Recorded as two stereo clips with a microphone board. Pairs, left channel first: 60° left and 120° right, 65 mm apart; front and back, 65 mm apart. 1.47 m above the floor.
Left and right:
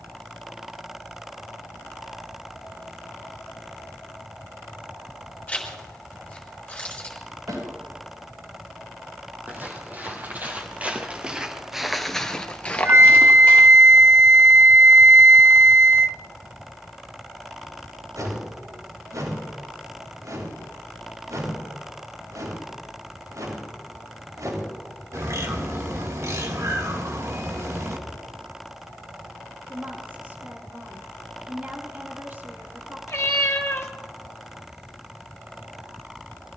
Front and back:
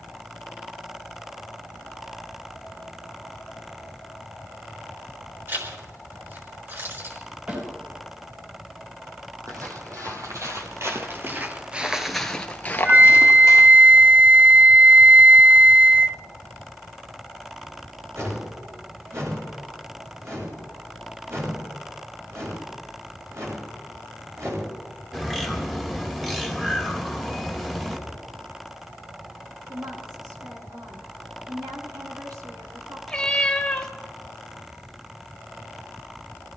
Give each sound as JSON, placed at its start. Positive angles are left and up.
{"t": 5.5, "sound": "a zipper", "azimuth_deg": 130, "distance_m": 4.5}
{"t": 7.5, "sound": "a snare drum", "azimuth_deg": -125, "distance_m": 8.0}
{"t": 9.5, "sound": "footsteps", "azimuth_deg": -175, "distance_m": 3.5}
{"t": 12.8, "sound": "a flute", "azimuth_deg": -125, "distance_m": 0.6}
{"t": 18.1, "sound": "a whoosh", "azimuth_deg": -140, "distance_m": 6.0}
{"t": 25.1, "sound": "a bird", "azimuth_deg": -95, "distance_m": 2.5}
{"t": 29.7, "sound": "a woman speaking", "azimuth_deg": -175, "distance_m": 4.5}
{"t": 33.1, "sound": "a cat meowing", "azimuth_deg": 70, "distance_m": 1.7}